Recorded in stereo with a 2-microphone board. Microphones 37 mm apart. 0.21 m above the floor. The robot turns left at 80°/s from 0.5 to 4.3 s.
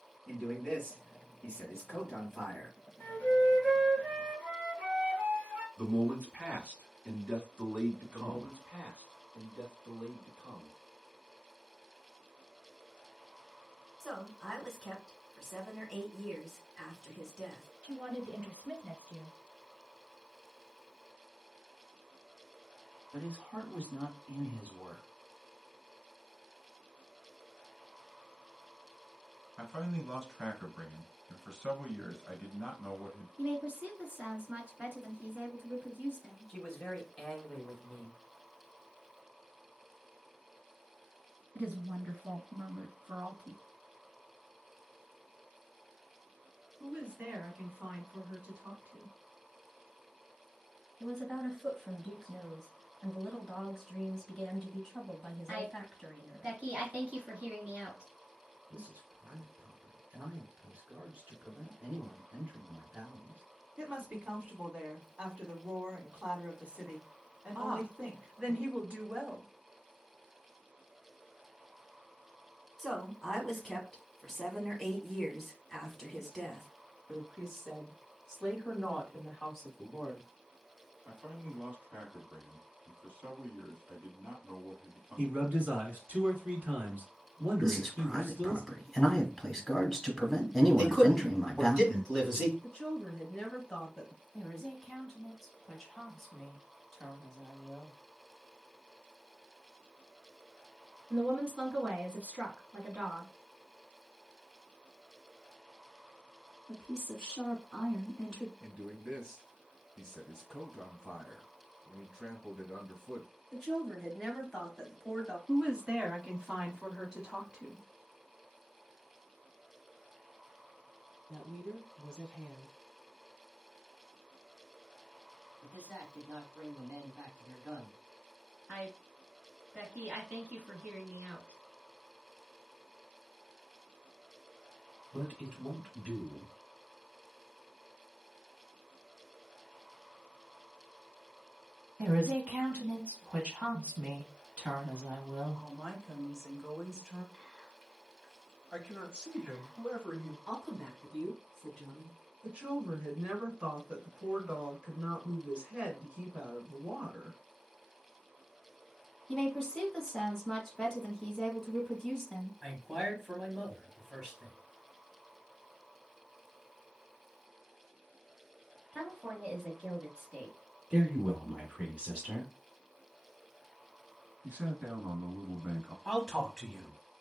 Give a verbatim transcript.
In doing this, he set his coat on fire. The moment passed, and death delayed to come. The moment passed, and death delayed to come. So, I was kept for seven or eight years after his death. She wanted to enter Smith next year. But his heart was not in his work. I finally lost track of Brigham, and for several years I did not know what had... He may perceive the sounds much better than he is able to reproduce them. She was very angry with me. It is wonderful, murmured Ferralti. Who is there I can find for her to talk to? It was about a foot from Duke's nose, and the little dog's dreams began to be troubled by his I, olfactory nerve. Becky, I thank you for hearing me out. This is private property, and I have placed guards to prevent anyone entering my bounds. It must be comfortable there, after the roar and clatter of the city. And ah, only think, then he will do well. So, I was kept for seven or eight years after his death. For the priest said, slay her not in the house of the Lord. I finally lost track of Brigham, and for several years I did not know what had become. He rubbed his eyes two or three times, wondering this is private property, and I have placed guards to prevent anyone from entering my bounds. They didn't live as he... The children had never thought that there is a countenance which haunts me, turn as I will. And the woman slunk away as if struck, like a dog. A piece of sharp iron entered. In doing this, he set his coat on fire, and he trampled it underfoot. The children had never thought that poor dog... Who is there I can find for her to talk to? That leader was at hand. But his act did not bring the men back to their guns. I... Becky, I thank you for hearing me out. But it won't do. There is a countenance which haunts me, turn as I will. All my comings and goings turn. I cannot see him, whoever he... I'll come back with you, said Johnny. The children had never thought that the poor dog could not move his head to keep out of the water. He may perceive the sounds much better than he is able to reproduce them. I inquired for my mother the first thing. California is a gilded state. There you will, my pretty sister. He sat down on the little bank. I'll talk to you.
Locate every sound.
0.3 s a man speaking: 160° left, 1.2 m; by 2.7 s 20° right, 1.2 m
3.0 s a flute: 55° left, 1.0 m; by 5.7 s 50° right, 1.0 m
5.8 s a man speaking: 40° right (ahead or behind), 1.8 m
8.1 s a man speaking: 45° right (ahead or behind), 1.5 m
14.0 s a woman speaking: 5° left (ahead or behind), 1.6 m
17.8 s a woman speaking: 35° right (ahead or behind), 2.0 m
23.1 s a man speaking: 35° right (ahead or behind), 1.5 m
29.6 s a man speaking: 10° left (ahead or behind), 1.4 m
33.4 s a woman speaking: 40° right (ahead or behind), 1.7 m
36.5 s a man speaking: 20° left (ahead or behind), 1.0 m
41.5 s a woman speaking: 45° right (ahead or behind), 2.0 m
46.8 s a woman speaking: 40° right (ahead or behind), 1.6 m
51.0 s a woman speaking: centre (ahead or behind), 1.8 m
55.5 s a woman speaking: 35° right (ahead or behind), 1.8 m
58.7 s a man speaking: 30° right (ahead or behind), 1.5 m
63.8 s a woman speaking: 35° right (ahead or behind), 1.3 m
67.5 s a woman speaking: 25° right (ahead or behind), 1.2 m
72.8 s a woman speaking: 5° right (ahead or behind), 1.2 m
77.1 s a woman speaking: 5° left (ahead or behind), 1.5 m
81.0 s a man speaking: 35° right (ahead or behind), 1.6 m
85.2 s a man speaking: 40° right (ahead or behind), 1.6 m
87.6 s a man speaking: 5° left (ahead or behind), 1.1 m
90.8 s a man speaking: 10° right (ahead or behind), 1.6 m
92.6 s a woman speaking: 20° left (ahead or behind), 1.2 m
94.3 s a woman speaking: 5° left (ahead or behind), 1.0 m
101.1 s a woman speaking: 50° right (ahead or behind), 1.5 m
106.7 s a woman speaking: 5° left (ahead or behind), 1.4 m
108.6 s a man speaking: 15° left (ahead or behind), 1.2 m
113.5 s a woman speaking: 10° left (ahead or behind), 1.1 m
115.5 s a woman speaking: 20° right (ahead or behind), 1.5 m
121.3 s a woman speaking: 25° left (ahead or behind), 1.1 m
125.6 s a man speaking: 45° right (ahead or behind), 1.8 m
128.7 s a woman speaking: 30° right (ahead or behind), 1.2 m
135.1 s a man speaking: 20° right (ahead or behind), 1.7 m
142.0 s a woman speaking: 35° right (ahead or behind), 1.8 m
145.6 s a woman speaking: 5° right (ahead or behind), 1.3 m
147.3 s whispering: centre (ahead or behind), 1.2 m
148.7 s a man speaking: 20° left (ahead or behind), 1.2 m
150.5 s a woman speaking: 10° left (ahead or behind), 1.7 m
152.4 s a woman speaking: 30° right (ahead or behind), 1.6 m
159.3 s a woman speaking: 10° left (ahead or behind), 1.2 m
162.6 s a man speaking: centre (ahead or behind), 1.4 m
168.9 s a woman speaking: 20° right (ahead or behind), 1.3 m
170.9 s a woman speaking: 35° right (ahead or behind), 1.7 m
174.4 s a man speaking: 50° right (ahead or behind), 1.8 m
176.1 s a man speaking: 20° left (ahead or behind), 1.4 m